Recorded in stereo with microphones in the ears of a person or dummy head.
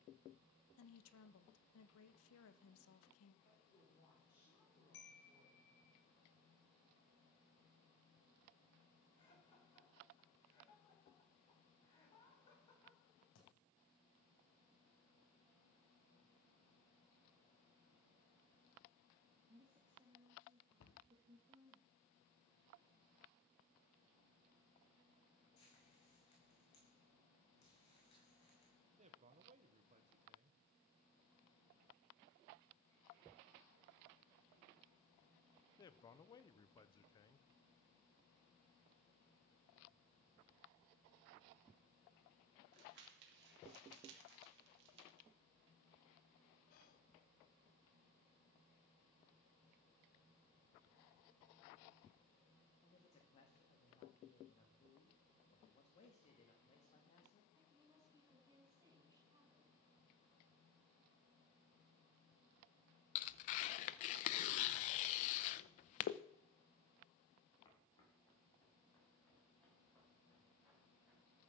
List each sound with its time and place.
0.8 s a woman speaking: 80° left, 1.3 m
3.4 s a woman speaking: 20° left (ahead or behind), 4.5 m
4.9 s a chime: 70° left (ahead or behind), 2.5 m
9.2 s laughter: 25° left (ahead or behind), 6.5 m
13.3 s a dropped coin: 55° left (ahead or behind), 3 m
19.5 s a woman speaking: 25° right (ahead or behind), 1.8 m
20.8 s a cupboard door: 70° left (ahead or behind), 1.2 m
25.6 s frying: 30° left (ahead or behind), 6 m
29.0 s a man speaking: 40° right (ahead or behind), 1.4 m
35.8 s a man speaking: 20° left (ahead or behind), 0.7 m
42.7 s crumpling: 65° right (ahead or behind), 2.5 m
46.7 s whispering: 50° left (ahead or behind), 1.1 m
52.8 s a man speaking: 30° left (ahead or behind), 2 m
57.5 s a woman speaking: 20° right (ahead or behind), 6 m
63.1 s tearing paper: 35° left (ahead or behind), 0.6 m
67.6 s footsteps: 20° left (ahead or behind), 5 m; by 71.2 s 5° right (ahead or behind), 7.5 m